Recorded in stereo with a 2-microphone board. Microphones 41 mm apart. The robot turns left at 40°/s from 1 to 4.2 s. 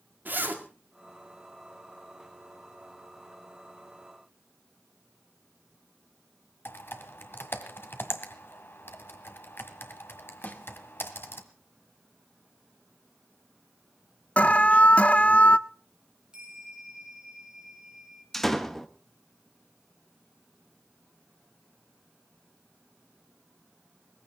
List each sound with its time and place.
0.2 s a zipper: 50° right (ahead or behind), 2.5 m
6.7 s typing on a keyboard: 65° left (ahead or behind), 1.6 m
10.4 s a snare drum: 40° left (ahead or behind), 1.9 m
14.4 s an alarm: 35° left (ahead or behind), 0.5 m
16.3 s a bell: 20° right (ahead or behind), 5 m
18.3 s a door slam: 5° left (ahead or behind), 1.0 m